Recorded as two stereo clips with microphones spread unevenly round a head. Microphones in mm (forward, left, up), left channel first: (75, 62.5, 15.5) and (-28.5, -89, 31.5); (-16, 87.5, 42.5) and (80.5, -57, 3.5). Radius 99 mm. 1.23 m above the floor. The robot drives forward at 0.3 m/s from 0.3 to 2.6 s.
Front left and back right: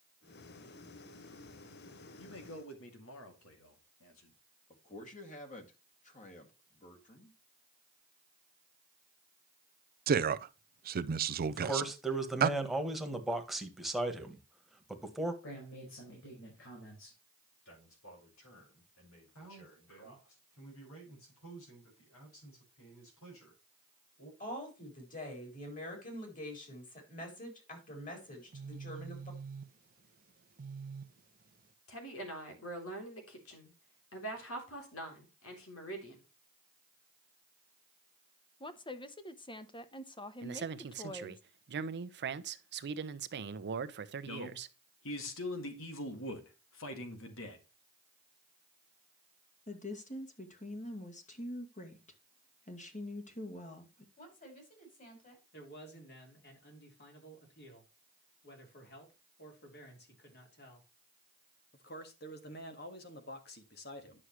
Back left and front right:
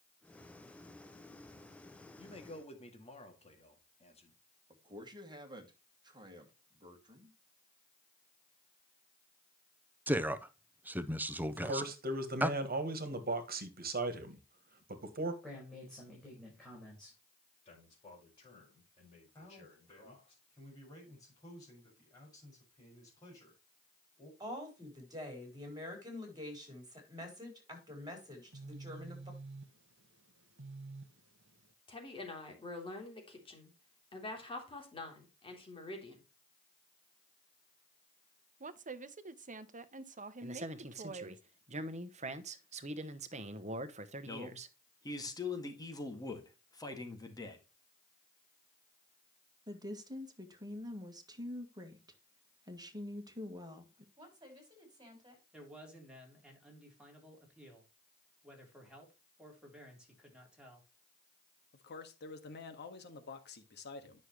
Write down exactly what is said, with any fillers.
You may go with me tomorrow, Plato answered. Of course you haven't, triumphed Bertram. Sarah, said Missus Oldcastle. Of course, there was the man uh, always on the box seat beside him. But before Graham made some indignant comments, Dinah's father turned and made for the chair in bed. Can we be right in supposing that the absence of pain is pleasure? All through the day, the American legation sent message after message to the German authorities. Tabby and I were alone in the kitchen about half past nine, ante-meridian. Once I visited Santa and saw him. In the seventeenth century, Germany, France, Sweden, and Spain warred for thirty no, years. He is still in the evil wood, fighting the dead. The distance between them was too great, and she knew too well. Once I visited Santa. There was in them an undefinable appeal. Whether for help or forbearance he could not tell. Of course, there was the man always on the box seat beside him,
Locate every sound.
2.2 s a man speaking: 65° left, 2.5 m; by 4.4 s 70° left, 2.5 m
4.7 s a man speaking: 10° left, 2.5 m
10.1 s a man speaking: 120° right, 0.6 m
11.5 s a man speaking: 35° right, 1.7 m
15.4 s a man speaking: 40° left, 4.5 m
17.6 s a man speaking: 60° left, 6 m
19.4 s a man speaking: 55° left, 6 m
24.4 s a woman speaking: 10° left, 4.5 m
28.3 s a phone buzzing: 90° right, 0.8 m
31.9 s a woman speaking: 65° left, 3.5 m
38.6 s a woman speaking: 10° right, 1.0 m
40.4 s a man speaking: 100° right, 0.9 m
44.2 s a man speaking: 55° left, 2.0 m
49.7 s a woman speaking: 10° left, 2.0 m
54.2 s a woman speaking: 10° left, 5 m
55.5 s a man speaking: 30° left, 3.5 m
61.7 s a man speaking: 100° left, 1.6 m